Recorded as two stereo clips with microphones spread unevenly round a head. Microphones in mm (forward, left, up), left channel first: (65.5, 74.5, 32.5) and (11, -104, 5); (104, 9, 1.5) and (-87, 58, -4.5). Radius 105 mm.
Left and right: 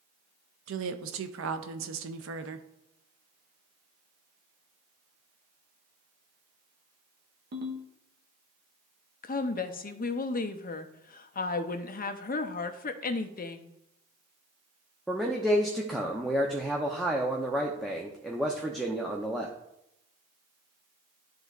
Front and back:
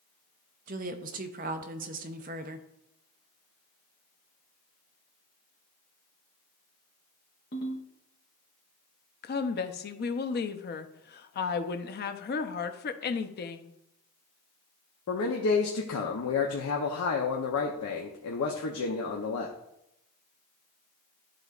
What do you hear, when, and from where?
0.7 s a woman speaking: 140° right, 0.5 m
7.5 s a ringtone: 65° right, 1.3 m
9.2 s a woman speaking: 25° left, 0.7 m
15.1 s a man speaking: 20° right, 0.7 m